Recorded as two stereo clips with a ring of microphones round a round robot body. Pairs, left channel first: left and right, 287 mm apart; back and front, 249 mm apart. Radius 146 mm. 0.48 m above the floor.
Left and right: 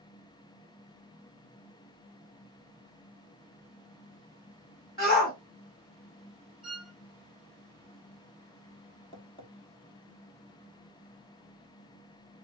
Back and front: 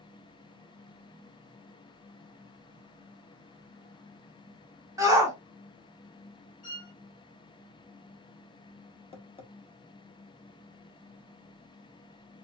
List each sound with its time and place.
5.0 s a shout: 70° left, 1.1 m
6.6 s a violin: 175° right, 1.2 m
9.1 s tapping: 140° left, 0.9 m